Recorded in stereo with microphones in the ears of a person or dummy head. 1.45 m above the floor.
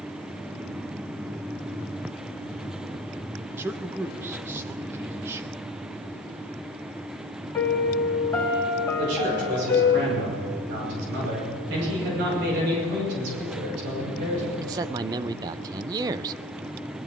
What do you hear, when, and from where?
3.6 s a man speaking: 15° right (ahead or behind), 1.1 m
7.5 s a piano: 10° left (ahead or behind), 2.5 m
9.0 s a man speaking: 65° right (ahead or behind), 5 m
14.6 s a man speaking: 25° right (ahead or behind), 0.6 m